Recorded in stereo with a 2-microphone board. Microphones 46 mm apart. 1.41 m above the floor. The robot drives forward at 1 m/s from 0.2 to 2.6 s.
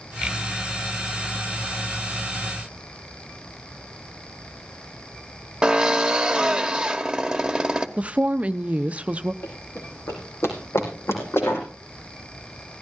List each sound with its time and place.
5.6 s a drill: 15° right (ahead or behind), 1.3 m
8.0 s a woman speaking: 30° right (ahead or behind), 0.8 m
9.4 s running footsteps: 70° left (ahead or behind), 5.5 m; by 11.7 s 65° left (ahead or behind), 5 m